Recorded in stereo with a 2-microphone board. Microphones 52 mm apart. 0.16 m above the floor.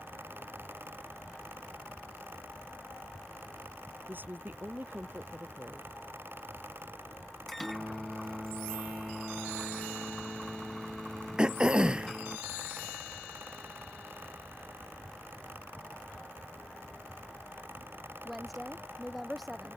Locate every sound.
4.1 s a woman speaking: 40° right (ahead or behind)
7.5 s a microwave: 5° left (ahead or behind)
11.4 s throat clearing: 20° right (ahead or behind)
18.2 s a woman speaking: centre (ahead or behind)